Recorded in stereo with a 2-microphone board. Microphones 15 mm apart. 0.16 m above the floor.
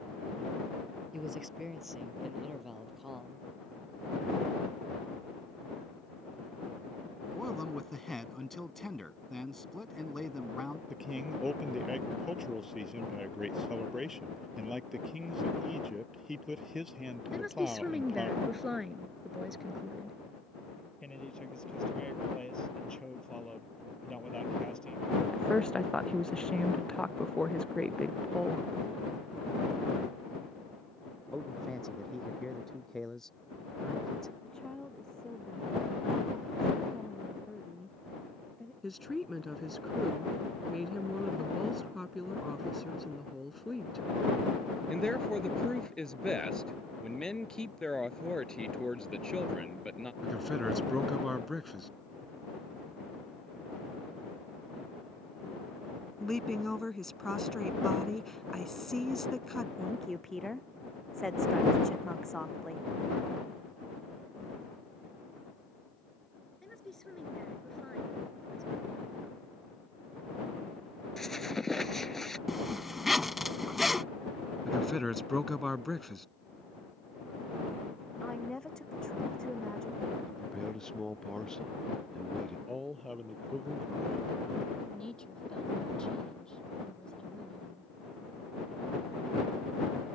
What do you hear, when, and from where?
1.1 s a man speaking: 20° right (ahead or behind); by 3.4 s 15° right (ahead or behind)
7.3 s a man speaking: 25° left (ahead or behind)
10.9 s a man speaking: 30° right (ahead or behind)
17.3 s a woman speaking: 20° right (ahead or behind)
21.0 s a man speaking: 70° left (ahead or behind)
25.3 s a woman speaking: 70° left (ahead or behind)
31.3 s a man speaking: 30° left (ahead or behind)
34.4 s a woman speaking: 60° left (ahead or behind)
38.8 s a woman speaking: 10° left (ahead or behind)
44.9 s a man speaking: 55° left (ahead or behind)
50.2 s a man speaking: 5° left (ahead or behind)
56.2 s a woman speaking: 25° left (ahead or behind)
59.8 s a woman speaking: 25° left (ahead or behind)
66.6 s a woman speaking: 35° left (ahead or behind)
71.2 s a squeak: 25° left (ahead or behind)
72.5 s a zipper: 10° right (ahead or behind)
74.7 s a man speaking: 10° left (ahead or behind)
78.2 s a woman speaking: 65° left (ahead or behind)
80.3 s a man speaking: 45° left (ahead or behind)
82.7 s a man speaking: 20° left (ahead or behind)
84.9 s a woman speaking: 80° left